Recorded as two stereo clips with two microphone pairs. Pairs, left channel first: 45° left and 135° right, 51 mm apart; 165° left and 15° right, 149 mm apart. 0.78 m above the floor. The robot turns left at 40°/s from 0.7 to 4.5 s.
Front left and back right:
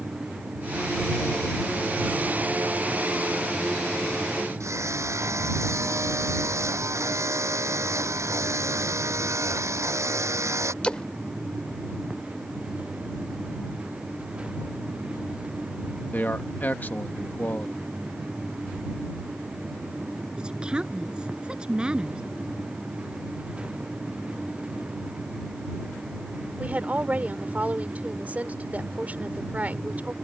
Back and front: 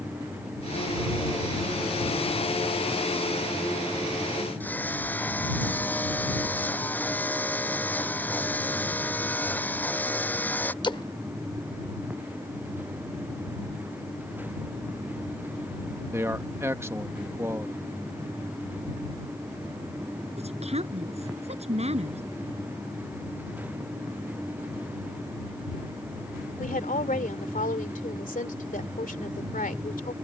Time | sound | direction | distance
4.6 | hammering | 120° right | ?
10.8 | a splash | 110° left | ?
16.1 | a man speaking | 40° left | ?
20.4 | a woman speaking | 60° right | ?
26.6 | a woman speaking | 175° left | ?